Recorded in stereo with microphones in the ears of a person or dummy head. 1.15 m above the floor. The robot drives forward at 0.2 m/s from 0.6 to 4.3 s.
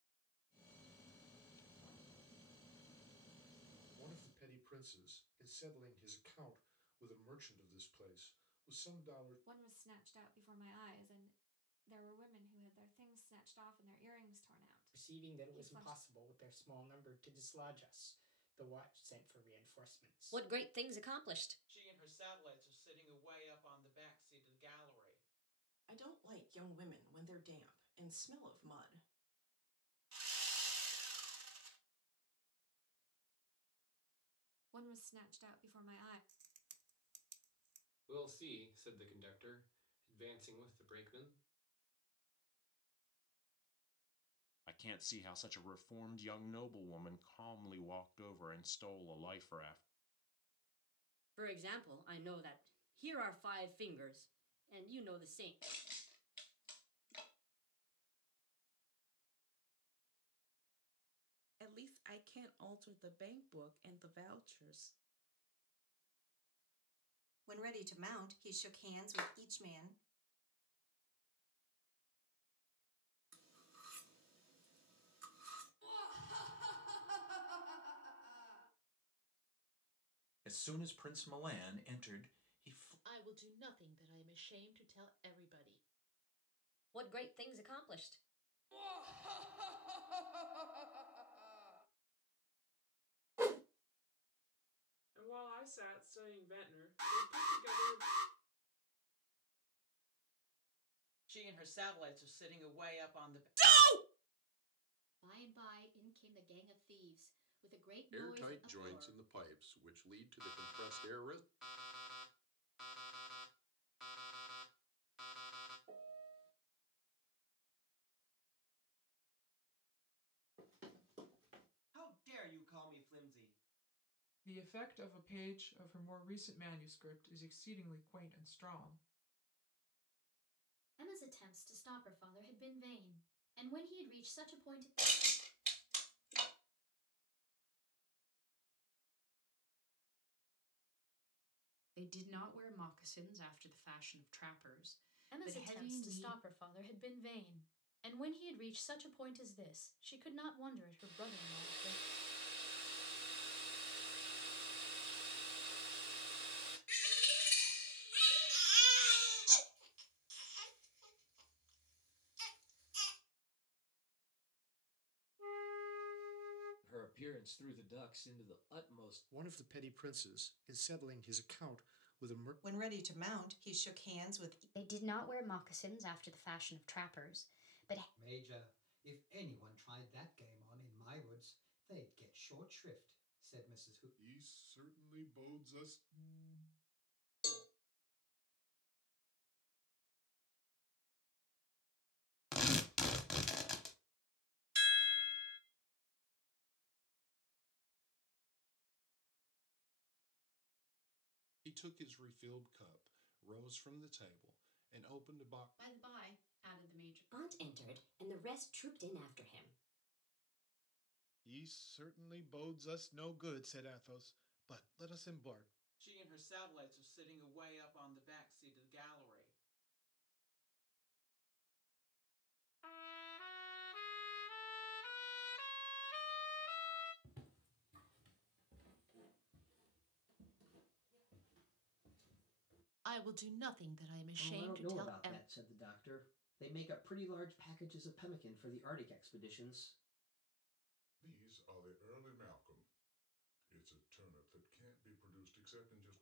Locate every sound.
4.0 s a man speaking: 50° right (ahead or behind), 3 m
9.5 s a woman speaking: 40° right (ahead or behind), 1.0 m
14.9 s a man speaking: 65° right (ahead or behind), 2.5 m
20.3 s a woman speaking: 40° right (ahead or behind), 0.6 m
21.7 s a woman speaking: 35° right (ahead or behind), 2.5 m
25.9 s a woman speaking: 70° right (ahead or behind), 2.5 m
30.1 s sawing: 75° right (ahead or behind), 1.2 m
34.7 s a woman speaking: 80° right, 0.8 m
36.3 s a crack: 85° right, 0.9 m
38.1 s a man speaking: 40° right (ahead or behind), 3.5 m
44.7 s a man speaking: 20° left (ahead or behind), 0.6 m
51.4 s a man speaking: 50° right (ahead or behind), 0.8 m
55.6 s crushing: 25° left (ahead or behind), 1.6 m
61.6 s a woman speaking: 45° right (ahead or behind), 0.5 m
67.5 s a woman speaking: 85° right, 1.3 m
69.1 s a clap: 5° left (ahead or behind), 1.1 m
73.3 s cutlery clinking: 65° right (ahead or behind), 1.6 m
75.8 s laughter: 70° right (ahead or behind), 3 m
80.5 s a man speaking: 10° right (ahead or behind), 1.3 m
83.0 s a woman speaking: 45° right (ahead or behind), 0.9 m
86.9 s a woman speaking: 5° left (ahead or behind), 1.0 m
88.7 s laughter: 5° right (ahead or behind), 0.6 m
93.4 s a whoosh: 10° right (ahead or behind), 0.5 m
95.2 s a woman speaking: 65° right (ahead or behind), 3 m
97.0 s an alarm: 70° right (ahead or behind), 2 m
101.3 s a woman speaking: 45° right (ahead or behind), 1.5 m
103.6 s a shout: 50° right (ahead or behind), 0.7 m
105.2 s a woman speaking: 65° right (ahead or behind), 0.9 m
108.1 s a man speaking: 65° right (ahead or behind), 1.0 m
110.4 s an alarm clock: centre (ahead or behind), 1.6 m
115.9 s a piano: 30° right (ahead or behind), 0.7 m
120.6 s running footsteps: 35° right (ahead or behind), 2 m
121.9 s a man speaking: 50° right (ahead or behind), 2.5 m
124.5 s a woman speaking: 15° left (ahead or behind), 1.4 m
131.0 s a woman speaking: 50° right (ahead or behind), 3 m
135.0 s crushing: 45° right (ahead or behind), 3 m
142.0 s a woman speaking: 80° right, 1.2 m
145.3 s a woman speaking: 5° left (ahead or behind), 0.9 m
151.0 s a hair dryer: 50° right (ahead or behind), 1.1 m
156.9 s a bird: 10° left (ahead or behind), 0.7 m
158.5 s a baby crying: 80° right, 2.5 m
165.4 s a flute: 85° right, 1.5 m
166.8 s a man speaking: 25° left (ahead or behind), 1.5 m
169.3 s a man speaking: 50° right (ahead or behind), 0.6 m
172.6 s a woman speaking: 35° right (ahead or behind), 1.1 m
174.8 s a woman speaking: 15° left (ahead or behind), 0.7 m
178.2 s a man speaking: 60° right (ahead or behind), 3 m
184.2 s a man speaking: 70° right (ahead or behind), 1.1 m
186.1 s a phone buzzing: 85° right, 2.5 m
187.4 s a cowbell: 20° left (ahead or behind), 0.8 m
192.5 s tearing paper: centre (ahead or behind), 0.7 m
194.8 s a chime: 60° right (ahead or behind), 2.5 m
201.7 s a man speaking: 30° right (ahead or behind), 0.6 m
205.8 s a woman speaking: 75° right (ahead or behind), 3 m
207.3 s a woman speaking: 65° right (ahead or behind), 2.5 m
211.4 s a man speaking: centre (ahead or behind), 0.5 m
216.0 s a woman speaking: 80° right, 2.5 m
222.8 s a trumpet: 10° left (ahead or behind), 0.8 m
227.2 s footsteps: 10° right (ahead or behind), 1.2 m; by 232.8 s 40° right (ahead or behind), 3 m
233.1 s a woman speaking: 75° right (ahead or behind), 0.6 m
234.4 s a man speaking: 20° left (ahead or behind), 1.2 m
241.2 s a man speaking: 50° right (ahead or behind), 3 m